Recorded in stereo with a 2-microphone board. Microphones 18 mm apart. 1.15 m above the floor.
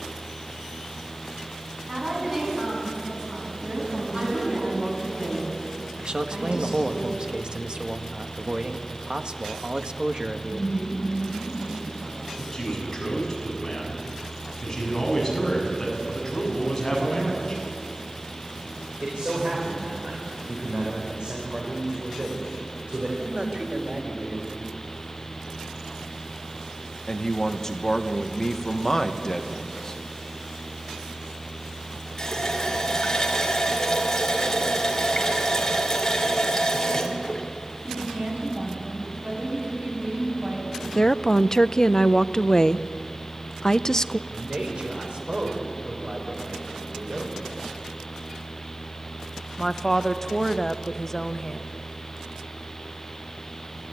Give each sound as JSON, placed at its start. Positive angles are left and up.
{"t": 1.9, "sound": "a woman speaking", "side_deg": -25, "distance_m": 9.0}
{"t": 3.6, "sound": "a woman speaking", "side_deg": -80, "distance_m": 9.0}
{"t": 6.0, "sound": "a man speaking", "side_deg": -45, "distance_m": 1.4}
{"t": 10.5, "sound": "a woman speaking", "side_deg": -65, "distance_m": 8.0}
{"t": 12.5, "sound": "a man speaking", "side_deg": 15, "distance_m": 8.0}
{"t": 19.0, "sound": "a man speaking", "side_deg": -55, "distance_m": 4.5}
{"t": 23.2, "sound": "a man speaking", "side_deg": -60, "distance_m": 3.5}
{"t": 27.1, "sound": "a man speaking", "side_deg": 20, "distance_m": 1.3}
{"t": 32.2, "sound": "a running tap", "side_deg": 30, "distance_m": 3.0}
{"t": 37.8, "sound": "a woman speaking", "side_deg": -85, "distance_m": 8.0}
{"t": 41.0, "sound": "a woman speaking", "side_deg": 30, "distance_m": 0.6}
{"t": 44.3, "sound": "a man speaking", "side_deg": -85, "distance_m": 5.0}
{"t": 49.6, "sound": "a woman speaking", "side_deg": 15, "distance_m": 0.9}